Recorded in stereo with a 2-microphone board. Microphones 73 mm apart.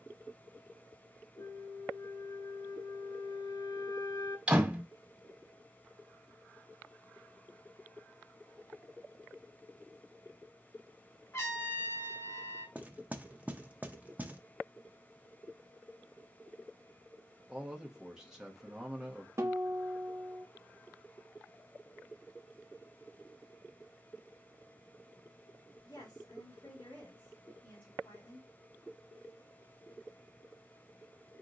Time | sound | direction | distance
1.4 | a flute | 55° left (ahead or behind) | 0.7 m
4.5 | a door slam | 15° right (ahead or behind) | 1.6 m
11.3 | a trumpet | 45° left (ahead or behind) | 1.7 m
12.8 | knocking | 25° right (ahead or behind) | 0.5 m
17.5 | a man speaking | 10° right (ahead or behind) | 0.9 m
19.4 | a guitar | 40° right (ahead or behind) | 0.8 m
25.8 | a woman speaking | 70° left (ahead or behind) | 3 m